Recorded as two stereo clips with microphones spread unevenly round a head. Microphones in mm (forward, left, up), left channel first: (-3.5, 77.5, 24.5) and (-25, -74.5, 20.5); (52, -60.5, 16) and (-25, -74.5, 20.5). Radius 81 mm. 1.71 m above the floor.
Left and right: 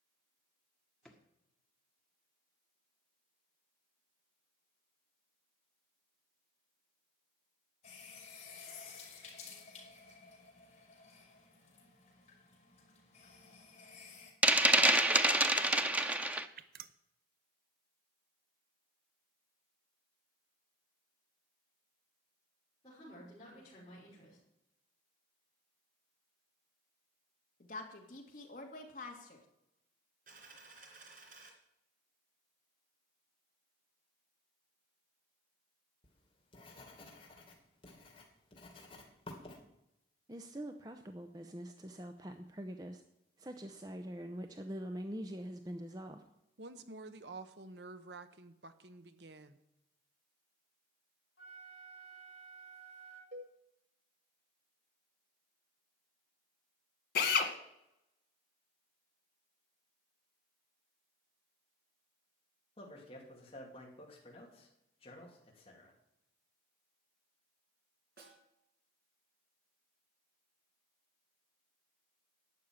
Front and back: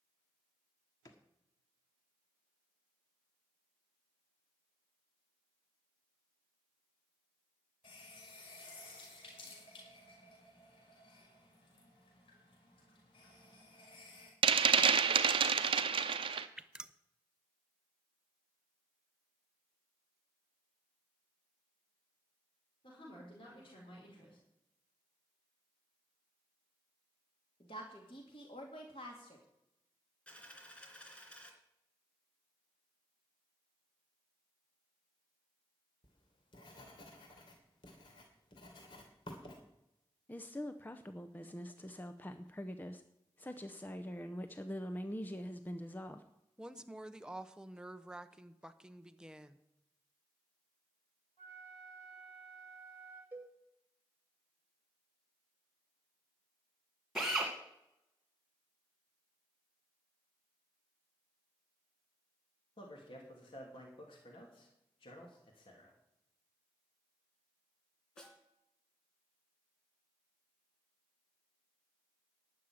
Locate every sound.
1.1 s a drawer: 5° right, 1.6 m
7.8 s a running tap: 30° left, 6 m
14.4 s a rattle: straight behind, 0.6 m
16.6 s dripping: 95° right, 0.6 m
22.8 s a woman speaking: 15° left, 5.5 m
27.6 s a woman speaking: 45° left, 2.5 m
30.3 s a dropped coin: 65° right, 3 m
36.0 s writing: 25° left, 2.5 m
40.3 s a woman speaking: 45° right, 0.6 m
46.6 s a woman speaking: 95° right, 0.9 m
51.4 s a flute: 65° left, 2.5 m
53.3 s a cowbell: 105° right, 5 m
57.1 s a drill: 100° left, 1.7 m
62.8 s a man speaking: 25° left, 3 m
68.2 s a snare drum: 70° right, 3.5 m